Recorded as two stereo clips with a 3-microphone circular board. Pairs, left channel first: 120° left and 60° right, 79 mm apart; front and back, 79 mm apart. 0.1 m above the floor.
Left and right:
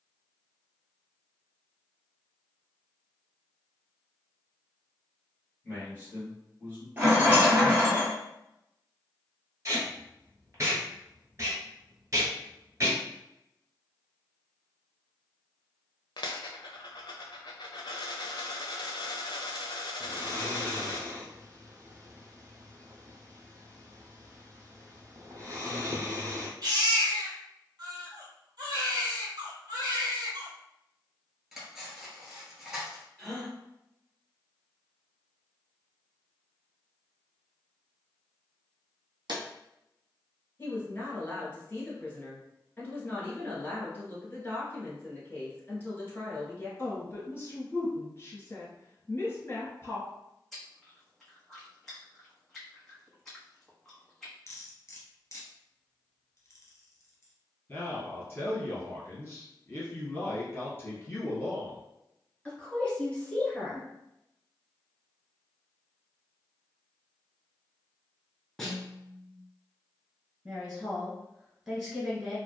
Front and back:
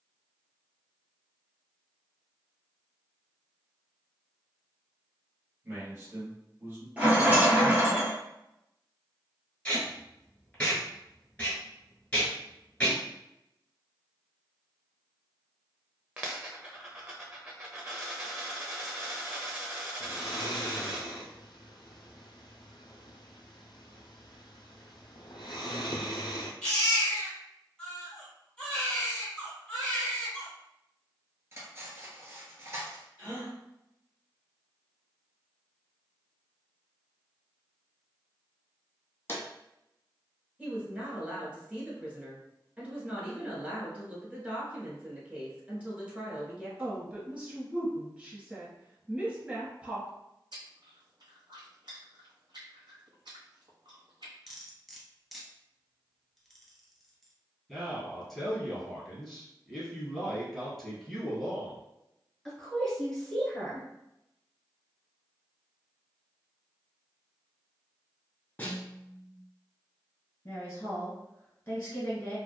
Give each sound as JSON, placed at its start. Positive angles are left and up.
{"t": 5.6, "sound": "a man speaking", "azimuth_deg": 170, "distance_m": 1.9}
{"t": 7.0, "sound": "a rattle", "azimuth_deg": -115, "distance_m": 1.2}
{"t": 9.7, "sound": "tape being pulled", "azimuth_deg": -65, "distance_m": 1.2}
{"t": 16.2, "sound": "a dropped coin", "azimuth_deg": 110, "distance_m": 0.6}
{"t": 20.0, "sound": "snoring", "azimuth_deg": -10, "distance_m": 0.6}
{"t": 26.6, "sound": "a baby crying", "azimuth_deg": -80, "distance_m": 1.4}
{"t": 31.5, "sound": "cutlery clinking", "azimuth_deg": -140, "distance_m": 1.0}
{"t": 33.2, "sound": "a gasp", "azimuth_deg": -145, "distance_m": 1.7}
{"t": 39.3, "sound": "a drawer", "azimuth_deg": -65, "distance_m": 1.1}
{"t": 40.6, "sound": "a woman speaking", "azimuth_deg": 145, "distance_m": 1.2}
{"t": 46.8, "sound": "a woman speaking", "azimuth_deg": 125, "distance_m": 1.2}
{"t": 50.5, "sound": "chewing", "azimuth_deg": -155, "distance_m": 1.0}
{"t": 54.5, "sound": "cutlery clinking", "azimuth_deg": 95, "distance_m": 0.9}
{"t": 57.7, "sound": "a man speaking", "azimuth_deg": 100, "distance_m": 1.2}
{"t": 62.5, "sound": "a woman speaking", "azimuth_deg": 75, "distance_m": 1.1}
{"t": 68.6, "sound": "a snare drum", "azimuth_deg": 40, "distance_m": 0.6}
{"t": 70.5, "sound": "a woman speaking", "azimuth_deg": 25, "distance_m": 1.5}